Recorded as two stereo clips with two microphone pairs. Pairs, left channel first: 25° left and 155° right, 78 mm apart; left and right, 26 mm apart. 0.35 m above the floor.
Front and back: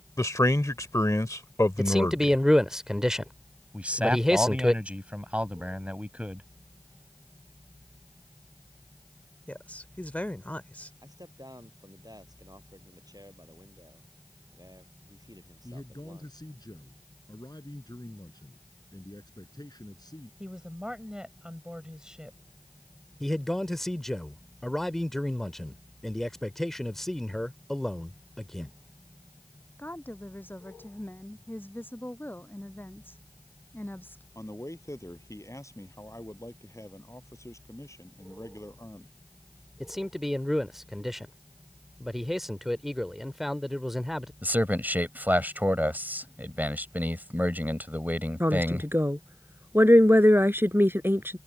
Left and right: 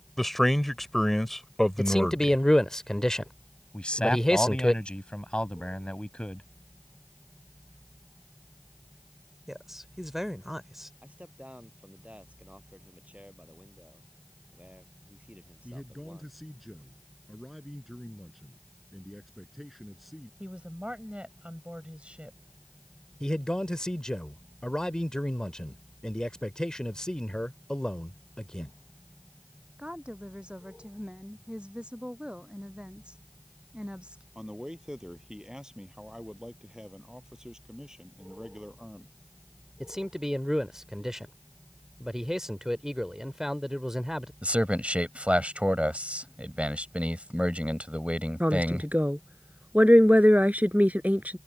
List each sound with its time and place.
0.2 s a man speaking: 10° left
1.8 s a man speaking: 130° left
3.7 s a man speaking: 135° left
9.5 s a woman speaking: 25° right
11.0 s a man speaking: 120° right
15.6 s a man speaking: straight ahead
20.4 s a woman speaking: 75° right
23.2 s a man speaking: 105° left
29.8 s a woman speaking: 40° right
34.4 s a man speaking: 25° right
39.8 s a man speaking: 75° right
44.4 s a man speaking: 90° right
48.4 s a woman speaking: 95° right